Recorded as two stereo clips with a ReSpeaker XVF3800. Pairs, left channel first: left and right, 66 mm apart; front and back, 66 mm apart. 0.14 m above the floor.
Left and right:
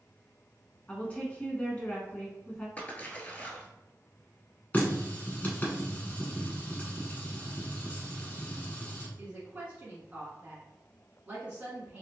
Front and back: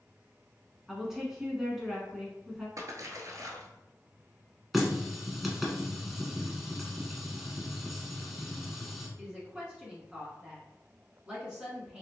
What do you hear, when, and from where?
0.9 s a woman speaking: 110° left, 1.2 m
2.8 s a splash: 155° left, 0.7 m
4.7 s a running tap: 95° left, 0.9 m
9.2 s a woman speaking: 120° right, 1.1 m